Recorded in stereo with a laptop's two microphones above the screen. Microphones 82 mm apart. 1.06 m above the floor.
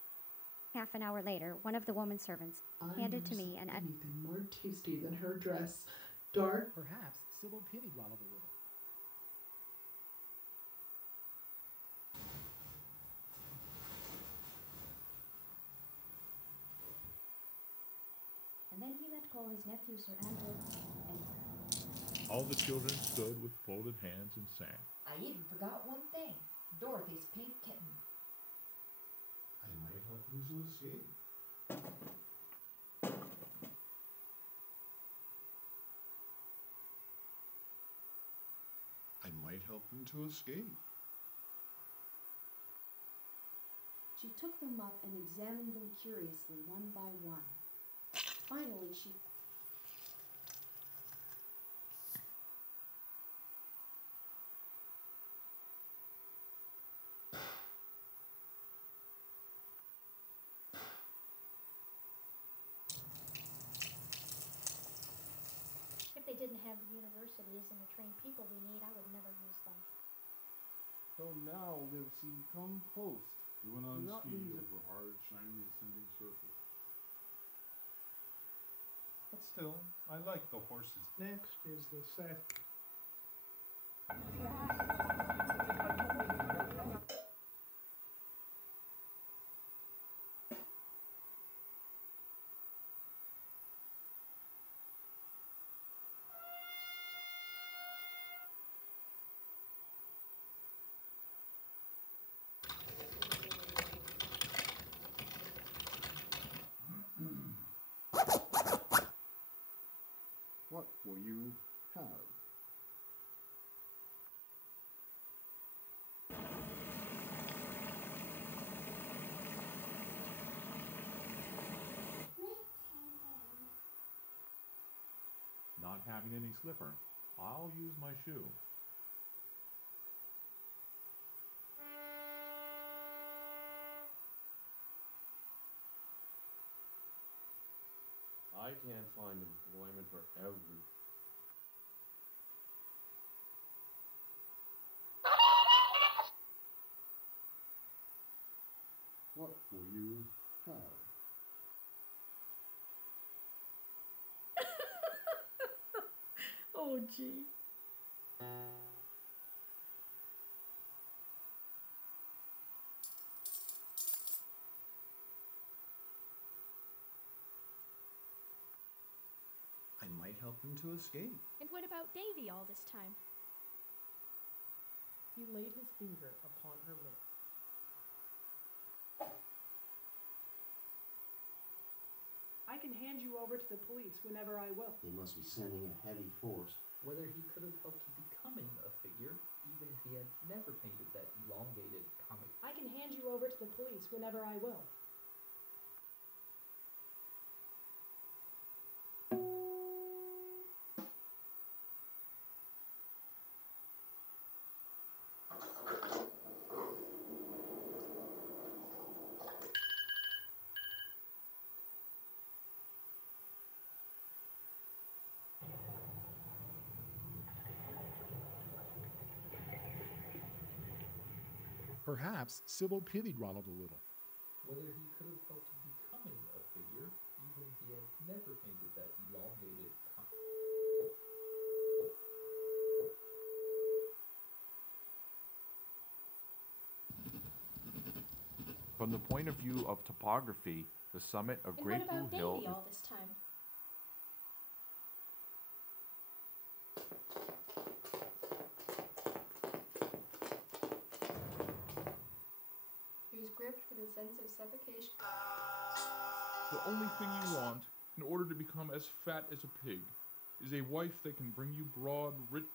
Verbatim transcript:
Half an hour later, one of the woman servants I handed to me an... anything more tasty than her dress. Dark... Perhaps Sybil pitied Ronald a little. And then he let call his nephew Sir Andrew and... All the children stood with folded hands and sang. I even forgot one thing. Dorothy's pink kitten. I might help Weasel escape. I might help him to escape. She took them up and examined them curiously, one by one. Finally, she... If they didn't have the universities and the trained people we need, I would never use them. So now they've seen come post. We went on ski over hard, shiny, descending surface. But still, I like the horses. Next is the set. What will you have? Not having any slipper, I'll use my shoe. I can't find employment for every... What will you have? Oh, gee. I might help him to escape. And what about Davy all this time? He laid his finger upon her lip. I can hand you over to the police whenever I will. They must be sending a heavy force. Whether he could have helped becoming a figure, even if he had never painted that elongated comic. I can hand you over to the police whenever I will. Perhaps Sybil pitied Ronald a little. Whether he could have helped becoming a figure, even if he had never painted that elongated comic. From the point of view of topography, the summit of and Great Blue Hill is... all this time? He was gripped with a sense of suffocation. The only thing you want, in order to become as fat as a pig, is a wife that can bring you broad, rich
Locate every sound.
0.7 s a woman speaking: 30° left (ahead or behind), 0.7 m
2.8 s a woman speaking: 75° right (ahead or behind), 4.5 m
6.7 s a man speaking: 15° right (ahead or behind), 1.0 m
12.1 s tearing paper: 85° right, 7 m
18.7 s a woman speaking: 45° right (ahead or behind), 4 m
20.2 s dripping: 55° right (ahead or behind), 5 m
22.3 s a man speaking: 15° left (ahead or behind), 0.6 m
25.1 s a woman speaking: 70° right (ahead or behind), 7.5 m
29.6 s a man speaking: 80° right, 6.5 m
31.7 s a thud: 25° left (ahead or behind), 0.6 m
39.2 s a man speaking: 5° right (ahead or behind), 1.5 m
44.2 s a woman speaking: 60° right (ahead or behind), 1.8 m
48.1 s a splash: 10° right (ahead or behind), 0.5 m
51.9 s a whoosh: 45° left (ahead or behind), 0.8 m
57.3 s a gunshot: 65° left (ahead or behind), 2.5 m
62.9 s dripping: 40° right (ahead or behind), 5 m
66.2 s a woman speaking: 15° right (ahead or behind), 4 m
71.2 s a man speaking: 40° left (ahead or behind), 1.5 m
73.6 s a man speaking: 55° left (ahead or behind), 1.6 m
79.3 s a man speaking: 30° left (ahead or behind), 1.4 m
81.2 s a man speaking: 10° left (ahead or behind), 4 m
82.5 s a finger snap: 45° left (ahead or behind), 0.6 m
84.1 s tapping: 25° right (ahead or behind), 0.9 m
87.1 s a cowbell: 30° right (ahead or behind), 1.6 m
90.5 s a snare drum: 25° left (ahead or behind), 6.5 m
96.3 s a trumpet: 75° right (ahead or behind), 6 m
102.6 s typing on a keyboard: 55° left (ahead or behind), 1.6 m
106.8 s throat clearing: 70° right (ahead or behind), 8 m
108.1 s a zipper: 45° left (ahead or behind), 0.6 m
110.7 s a man speaking: 35° right (ahead or behind), 1.2 m
116.3 s boiling: 25° left (ahead or behind), 0.8 m
122.4 s a child speaking: 70° right (ahead or behind), 8 m
125.8 s a man speaking: 40° left (ahead or behind), 0.7 m
131.8 s a trumpet: 55° right (ahead or behind), 5 m
138.5 s a man speaking: 65° right (ahead or behind), 1.8 m
145.2 s a scream: 75° right (ahead or behind), 0.5 m
149.3 s a man speaking: 80° right, 2.5 m
154.6 s a giggle: 25° right (ahead or behind), 1.0 m
158.4 s a piano: 55° right (ahead or behind), 0.6 m
163.0 s a dropped coin: 75° left (ahead or behind), 1.6 m
170.0 s a man speaking: 30° left (ahead or behind), 1.0 m
171.6 s a woman speaking: 5° right (ahead or behind), 1.1 m
175.4 s a woman speaking: 65° left (ahead or behind), 1.4 m
179.2 s a whoosh: 25° left (ahead or behind), 1.2 m
182.7 s a woman speaking: 20° left (ahead or behind), 4 m
185.0 s a man speaking: 80° left, 3.5 m
187.0 s a man speaking: 40° left (ahead or behind), 3.5 m
192.6 s a woman speaking: 75° left (ahead or behind), 3 m
199.3 s a guitar: 20° right (ahead or behind), 1.9 m
201.0 s a snare drum: 50° right (ahead or behind), 1.6 m
205.5 s a sliding door: 75° right (ahead or behind), 7 m
209.7 s an alarm: 65° right (ahead or behind), 3 m
215.6 s breathing: 70° left (ahead or behind), 2 m
222.1 s a man speaking: 5° left (ahead or behind), 0.7 m
224.6 s a man speaking: 75° right (ahead or behind), 6 m
230.3 s an alarm: 80° right, 6.5 m
237.1 s writing: 75° left (ahead or behind), 0.7 m
239.0 s a man speaking: 20° right (ahead or behind), 0.6 m
241.8 s a woman speaking: 70° left (ahead or behind), 2.5 m
247.0 s running footsteps: 60° right (ahead or behind), 5 m; by 252.2 s 25° left (ahead or behind), 3.5 m
251.3 s an explosion: 40° left (ahead or behind), 2.5 m
253.3 s a woman speaking: 5° right (ahead or behind), 4.5 m
255.2 s singing: 50° left (ahead or behind), 2.5 m
256.7 s a man speaking: 10° right (ahead or behind), 0.8 m